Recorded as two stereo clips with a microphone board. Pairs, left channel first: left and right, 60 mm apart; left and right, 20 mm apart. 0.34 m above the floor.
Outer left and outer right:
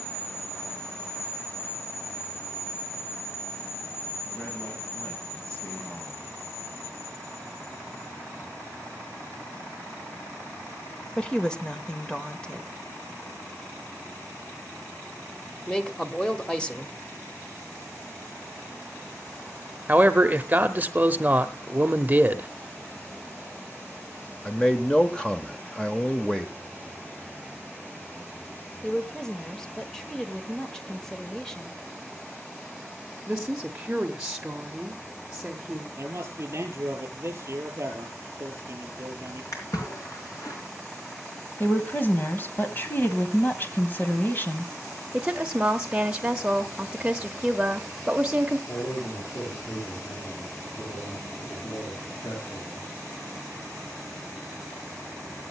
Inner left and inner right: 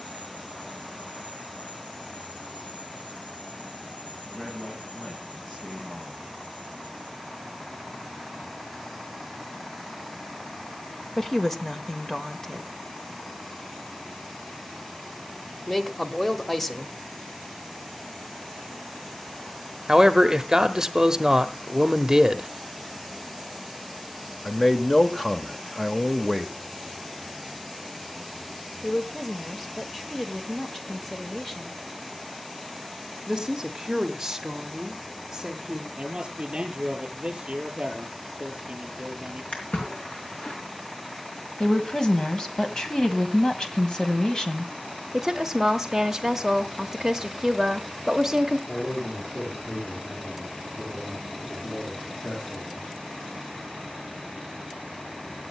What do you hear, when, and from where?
4.3 s a man speaking: 20° left (ahead or behind), 3 m
11.2 s a woman speaking: 15° left (ahead or behind), 0.9 m
15.7 s a man speaking: 15° left (ahead or behind), 1.1 m
19.9 s a man speaking: 30° right (ahead or behind), 0.9 m
24.4 s a man speaking: 15° left (ahead or behind), 0.8 m
28.8 s a woman speaking: 10° left (ahead or behind), 1.2 m
33.3 s a woman speaking: 15° right (ahead or behind), 1.2 m
36.0 s a man speaking: 45° right (ahead or behind), 6 m
39.5 s a splash: 75° left (ahead or behind), 4 m
41.6 s a woman speaking: 35° left (ahead or behind), 1.7 m
45.1 s a woman speaking: 15° right (ahead or behind), 0.9 m
48.7 s a man speaking: 65° left (ahead or behind), 7 m